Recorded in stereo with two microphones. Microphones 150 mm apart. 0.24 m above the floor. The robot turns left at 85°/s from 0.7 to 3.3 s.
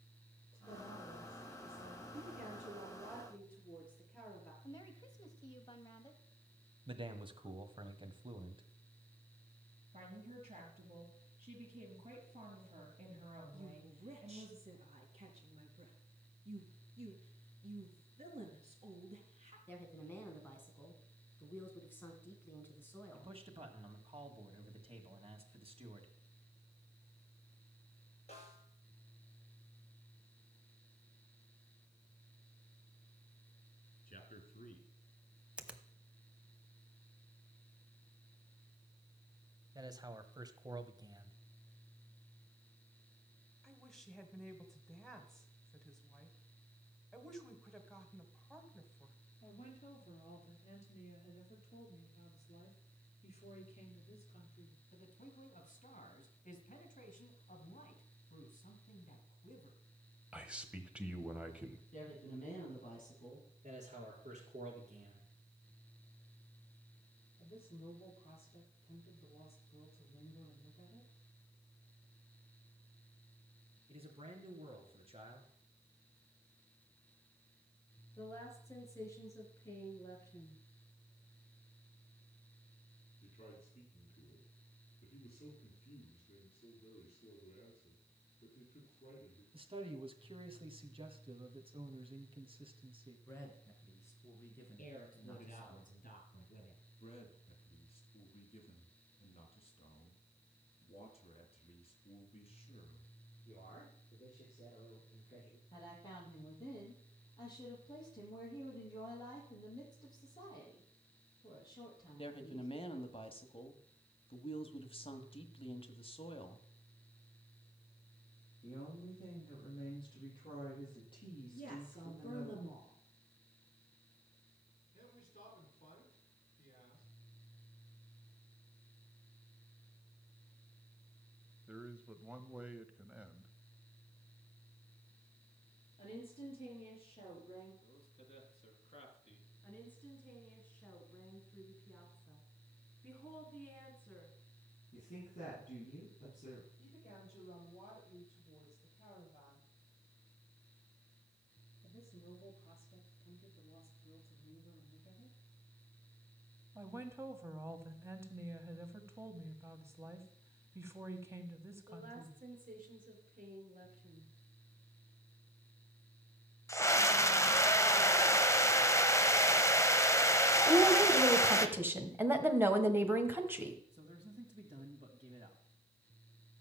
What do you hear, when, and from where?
0.5 s a woman speaking: 5° right, 8 m; by 2.0 s 120° right, 8 m
2.1 s a woman speaking: 90° right, 6 m; by 4.5 s 170° left, 6 m
4.6 s a woman speaking: 25° left (ahead or behind), 1.3 m
6.9 s a man speaking: 35° right (ahead or behind), 1.3 m
9.9 s a woman speaking: 45° right (ahead or behind), 4.5 m
13.5 s a woman speaking: 45° right (ahead or behind), 4 m
19.7 s a woman speaking: 15° left (ahead or behind), 2.5 m
23.1 s a man speaking: 40° right (ahead or behind), 2 m
28.3 s a snare drum: 45° left (ahead or behind), 2.5 m
34.1 s a man speaking: 60° left (ahead or behind), 3 m
35.6 s a finger snap: 5° right (ahead or behind), 0.9 m
39.8 s a man speaking: 25° right (ahead or behind), 1.0 m
43.6 s a woman speaking: 5° left (ahead or behind), 1.8 m
49.4 s a woman speaking: 45° left (ahead or behind), 3.5 m
54.9 s a man speaking: 55° left (ahead or behind), 2.5 m
60.3 s a man speaking: 5° right (ahead or behind), 1.5 m
61.9 s a woman speaking: 50° left (ahead or behind), 8.5 m
63.6 s a man speaking: 55° right (ahead or behind), 4 m
67.4 s a woman speaking: 40° left (ahead or behind), 6 m
73.9 s a man speaking: 40° right (ahead or behind), 3 m
78.2 s a woman speaking: 20° left (ahead or behind), 4 m
83.2 s a man speaking: 45° left (ahead or behind), 3.5 m
89.5 s a man speaking: 35° right (ahead or behind), 1.7 m
93.3 s a man speaking: 15° left (ahead or behind), 3.5 m
94.8 s a man speaking: 60° left (ahead or behind), 4 m
97.0 s a man speaking: 40° left (ahead or behind), 3 m
103.5 s a man speaking: 40° left (ahead or behind), 6 m
105.7 s a woman speaking: 25° left (ahead or behind), 6 m
112.2 s a woman speaking: 35° left (ahead or behind), 1.4 m
118.6 s a woman speaking: 30° left (ahead or behind), 6.5 m
121.5 s a woman speaking: 60° left (ahead or behind), 6.5 m
124.9 s a man speaking: 45° left (ahead or behind), 3 m
131.7 s a man speaking: 10° right (ahead or behind), 0.9 m
136.0 s a woman speaking: 35° left (ahead or behind), 5.5 m
137.8 s a man speaking: 40° left (ahead or behind), 3 m
139.6 s a woman speaking: 10° left (ahead or behind), 3 m
144.9 s a woman speaking: 55° left (ahead or behind), 7.5 m
146.8 s a woman speaking: 45° left (ahead or behind), 8.5 m
151.8 s a woman speaking: 40° left (ahead or behind), 4 m
156.8 s a woman speaking: 15° right (ahead or behind), 1.7 m
161.9 s a woman speaking: 60° right (ahead or behind), 2.5 m
166.7 s a scream: 20° left (ahead or behind), 1.0 m
170.7 s a woman speaking: 15° right (ahead or behind), 1.4 m
173.9 s a man speaking: 35° right (ahead or behind), 1.9 m